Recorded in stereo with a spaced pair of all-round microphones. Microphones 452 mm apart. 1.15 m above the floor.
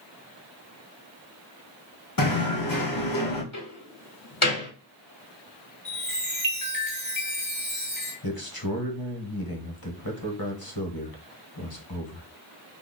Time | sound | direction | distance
2.2 | knocking | 45° left (ahead or behind) | 0.9 m
3.5 | a door slam | 90° left | 2 m
5.8 | a chime | 20° right (ahead or behind) | 1.1 m
8.2 | a man speaking | 50° left (ahead or behind) | 1.1 m